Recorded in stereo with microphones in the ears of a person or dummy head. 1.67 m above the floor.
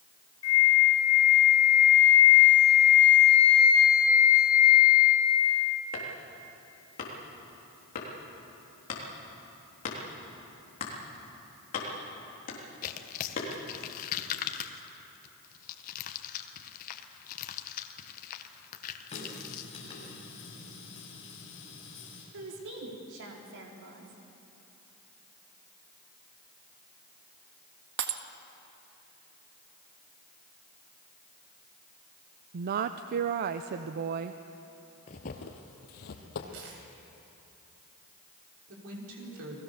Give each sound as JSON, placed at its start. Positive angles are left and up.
{"t": 0.4, "sound": "a flute", "side_deg": 30, "distance_m": 1.7}
{"t": 5.9, "sound": "chopping", "side_deg": 45, "distance_m": 4.0}
{"t": 12.8, "sound": "tearing paper", "side_deg": 45, "distance_m": 1.5}
{"t": 19.1, "sound": "a running tap", "side_deg": 30, "distance_m": 6.5}
{"t": 22.3, "sound": "a woman speaking", "side_deg": -65, "distance_m": 4.0}
{"t": 28.0, "sound": "breaking glass", "side_deg": -60, "distance_m": 1.5}
{"t": 32.5, "sound": "a woman speaking", "side_deg": -50, "distance_m": 0.7}
{"t": 35.1, "sound": "footsteps", "side_deg": 25, "distance_m": 1.8}
{"t": 36.5, "sound": "a dropped coin", "side_deg": -75, "distance_m": 4.5}
{"t": 38.7, "sound": "a woman speaking", "side_deg": -75, "distance_m": 5.5}